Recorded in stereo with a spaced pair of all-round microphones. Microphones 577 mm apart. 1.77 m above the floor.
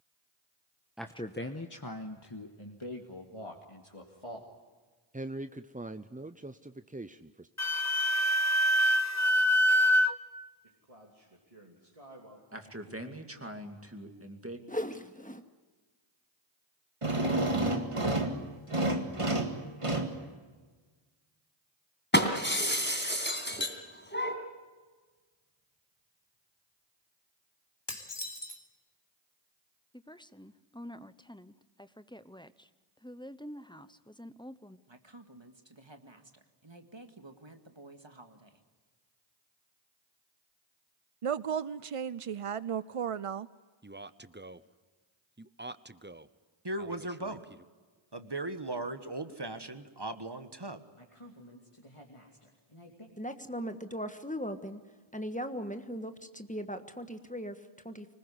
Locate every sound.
1.0 s a man speaking: centre (ahead or behind), 0.9 m; by 4.5 s 65° left (ahead or behind), 3 m
5.1 s a man speaking: 15° right (ahead or behind), 0.6 m
7.6 s a flute: 30° left (ahead or behind), 0.8 m
10.6 s a man speaking: 80° right, 3 m
12.5 s a man speaking: 25° right (ahead or behind), 2.5 m
14.7 s a whoosh: 15° left (ahead or behind), 1.2 m
17.0 s a drill: 60° right (ahead or behind), 2 m
22.1 s breaking glass: 20° left (ahead or behind), 2.5 m
27.9 s dishes clattering: 45° left (ahead or behind), 2 m
29.9 s a woman speaking: 10° left (ahead or behind), 0.9 m
34.9 s a woman speaking: 50° right (ahead or behind), 2.0 m
41.2 s a woman speaking: 65° right (ahead or behind), 0.6 m
43.8 s a man speaking: 20° right (ahead or behind), 0.9 m
46.6 s a man speaking: 45° right (ahead or behind), 1.5 m
50.9 s a woman speaking: 60° left (ahead or behind), 3 m
53.2 s a woman speaking: 15° left (ahead or behind), 1.4 m